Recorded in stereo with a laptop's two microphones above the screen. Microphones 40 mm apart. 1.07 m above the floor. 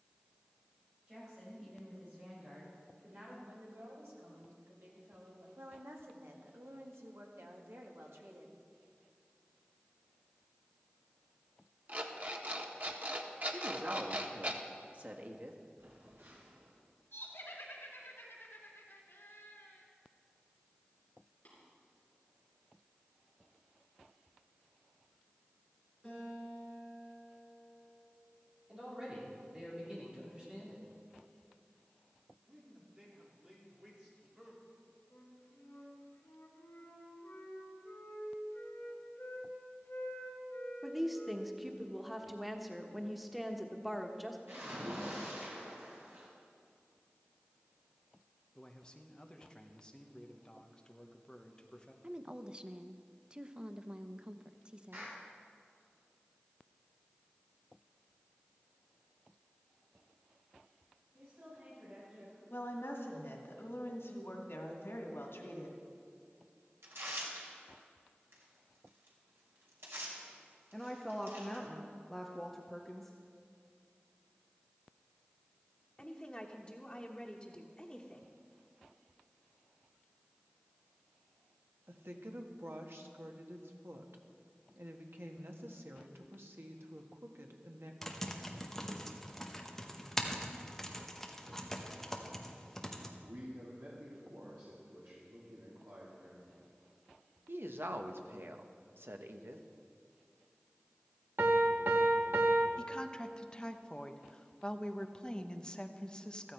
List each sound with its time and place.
1.1 s a woman speaking: 20° right (ahead or behind), 5.5 m; by 3.3 s 45° right (ahead or behind), 4 m
3.4 s a woman speaking: 85° right, 4 m
5.6 s a woman speaking: 80° right, 1.7 m
11.9 s an alarm clock: 45° right (ahead or behind), 1.3 m
13.5 s a woman speaking: 40° right (ahead or behind), 1.6 m
15.8 s a phone buzzing: 75° right (ahead or behind), 4.5 m
17.1 s laughter: 70° left (ahead or behind), 2.5 m
21.4 s tapping: 35° left (ahead or behind), 5.5 m
26.0 s a guitar: 5° left (ahead or behind), 6 m
28.7 s a man speaking: 20° right (ahead or behind), 3.5 m
32.5 s a man speaking: 20° right (ahead or behind), 2.5 m
35.1 s a flute: 60° left (ahead or behind), 4 m
40.8 s a woman speaking: 5° right (ahead or behind), 1.2 m
44.5 s a splash: 75° right (ahead or behind), 6 m
48.5 s a man speaking: 20° left (ahead or behind), 0.9 m
52.0 s a woman speaking: 25° right (ahead or behind), 0.7 m
54.9 s a clap: 65° right (ahead or behind), 6 m
61.1 s a woman speaking: 70° right (ahead or behind), 6 m
62.5 s a woman speaking: 75° left (ahead or behind), 2 m
66.8 s tearing paper: 80° right, 3 m
70.7 s a woman speaking: 5° left (ahead or behind), 0.7 m
76.0 s a woman speaking: 20° left (ahead or behind), 1.1 m
81.9 s a woman speaking: 70° right (ahead or behind), 1.5 m
88.0 s typing on a keyboard: 10° left (ahead or behind), 0.8 m
93.2 s a man speaking: 80° right, 2.5 m
97.5 s a woman speaking: 65° right (ahead or behind), 0.9 m
101.4 s a piano: 50° right (ahead or behind), 1.0 m
102.8 s a woman speaking: 20° left (ahead or behind), 0.6 m